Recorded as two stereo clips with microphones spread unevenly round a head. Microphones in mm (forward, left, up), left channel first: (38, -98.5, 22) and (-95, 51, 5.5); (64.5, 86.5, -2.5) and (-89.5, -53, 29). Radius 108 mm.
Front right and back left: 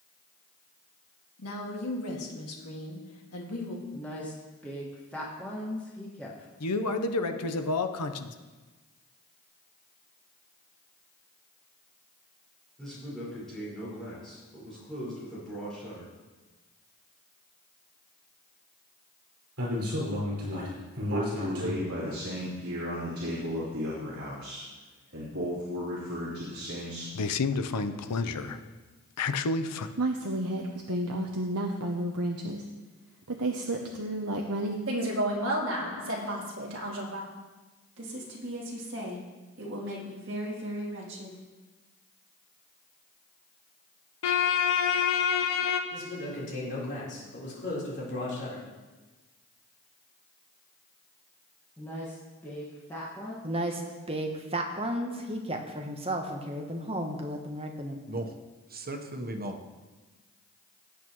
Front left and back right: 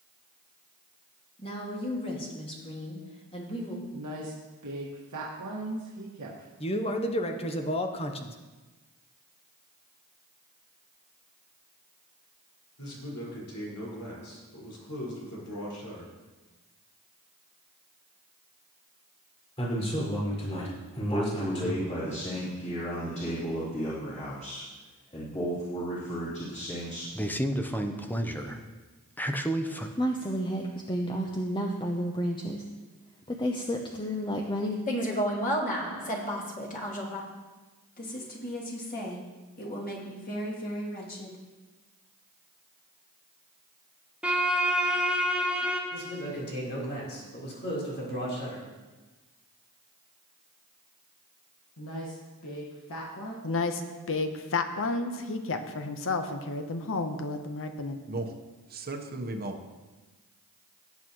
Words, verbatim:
Now you rest, Miss Green, and we will. Nice big fat ones? He kept. You are the directors of all conscience. This window contained no glass, but was closed with a broad shutter. I've been so lonely tonight, and last night too. Both were by the same peer on the table of the upper house, and both were referred to the same. They seemed to find pleasure. Actually fun. My silly head was banged often enough by low branches, but they slipped through like running. Things are going well now, said Bossuet to Enjolras. This is to be as you say. It will make me very, very wretched. This window contained no glass, but was closed with a broad shutter. Nice big fat ones? The nice big fat ones he kept for himself and carried them home to let them ripen. No, certainly not.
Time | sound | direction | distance
1.4 | a woman speaking | 25° right | 2 m
3.9 | a woman speaking | 135° right | 1.8 m
6.6 | a man speaking | 25° right | 0.8 m
12.8 | a man speaking | 40° left | 5 m
19.6 | a man speaking | 105° left | 5.5 m
21.1 | a man speaking | 100° left | 3 m
27.1 | a man speaking | 40° right | 0.7 m
30.0 | a woman speaking | 115° left | 0.8 m
34.9 | a woman speaking | 95° left | 2.5 m
38.0 | a woman speaking | 90° left | 3 m
44.2 | a violin | 55° right | 0.8 m
45.9 | a man speaking | 5° right | 4 m
51.8 | a woman speaking | 30° left | 1.7 m
53.4 | a woman speaking | 65° left | 0.9 m
58.1 | a man speaking | 175° left | 1.1 m